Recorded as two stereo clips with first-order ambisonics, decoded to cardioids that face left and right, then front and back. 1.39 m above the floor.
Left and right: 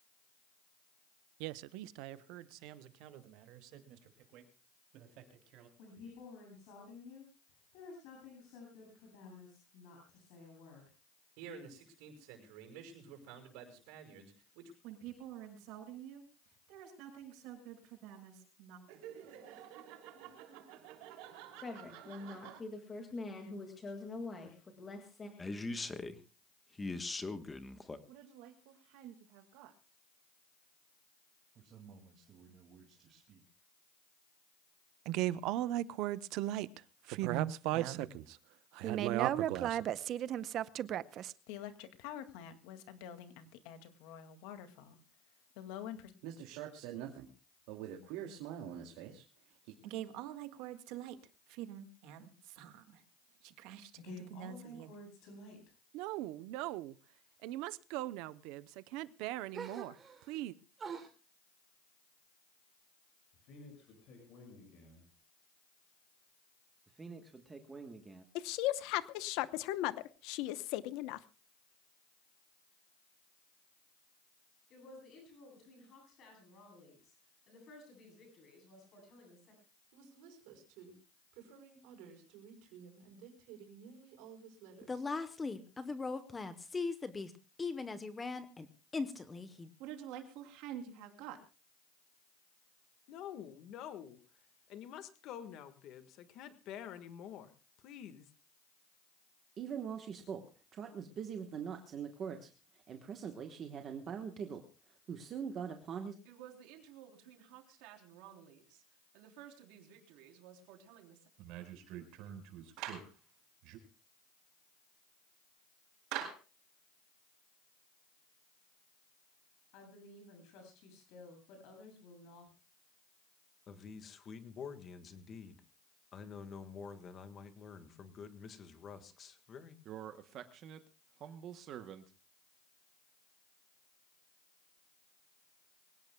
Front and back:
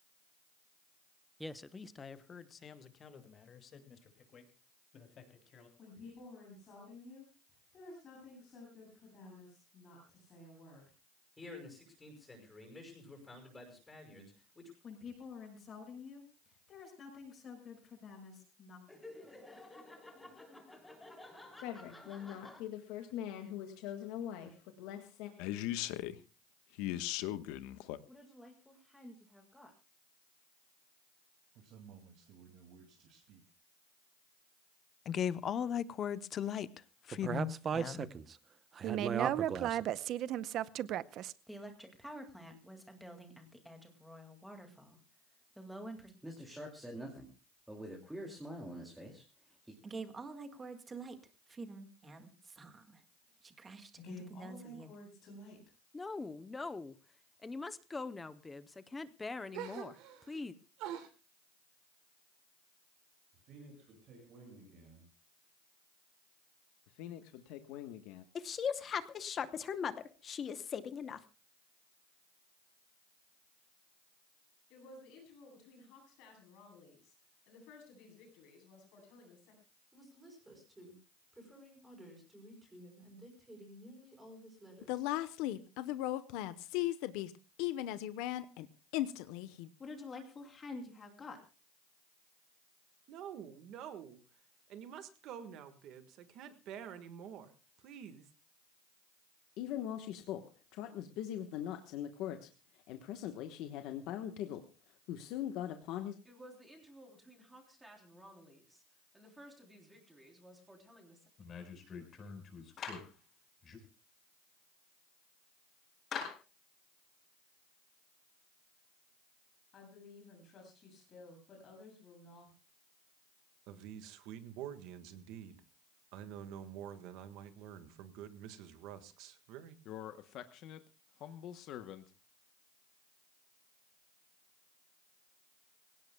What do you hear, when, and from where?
1.4 s a man speaking: 90° right, 0.5 m; by 5.7 s 60° right, 3.5 m
5.8 s a woman speaking: 65° left, 8 m
11.4 s a man speaking: 80° right, 6 m
14.8 s a woman speaking: 60° right, 6.5 m
18.9 s laughter: 85° right, 3.5 m
21.6 s a woman speaking: 15° left, 2 m
25.4 s a man speaking: 10° left, 1.1 m
28.1 s a woman speaking: 85° right, 1.9 m
31.6 s a man speaking: 145° right, 2.5 m
35.0 s a woman speaking: 60° right, 0.7 m
37.1 s a man speaking: 115° right, 0.8 m
38.8 s a woman speaking: 135° right, 0.6 m
41.5 s a woman speaking: 90° left, 2 m
46.2 s a man speaking: 95° right, 2.5 m
49.8 s a woman speaking: 110° right, 1.7 m
54.0 s a woman speaking: 55° left, 9 m
55.9 s a woman speaking: 80° right, 0.6 m
59.5 s a gasp: 155° right, 3 m
63.3 s a man speaking: 130° left, 7.5 m
66.9 s a man speaking: 15° right, 1.2 m
68.3 s a woman speaking: 65° left, 0.8 m
74.7 s a woman speaking: 35° left, 9 m
79.9 s a woman speaking: 100° right, 5 m
84.8 s a woman speaking: 10° left, 0.9 m
89.8 s a woman speaking: 70° right, 3 m
93.1 s a woman speaking: 135° left, 1.5 m
99.6 s a woman speaking: 35° right, 1.2 m
106.2 s a woman speaking: 95° right, 3.5 m
111.4 s a man speaking: 65° right, 5 m
112.8 s a clap: 60° right, 7.5 m
119.7 s a woman speaking: 65° left, 8 m
123.7 s a man speaking: 155° left, 1.6 m
129.8 s a man speaking: 45° right, 0.8 m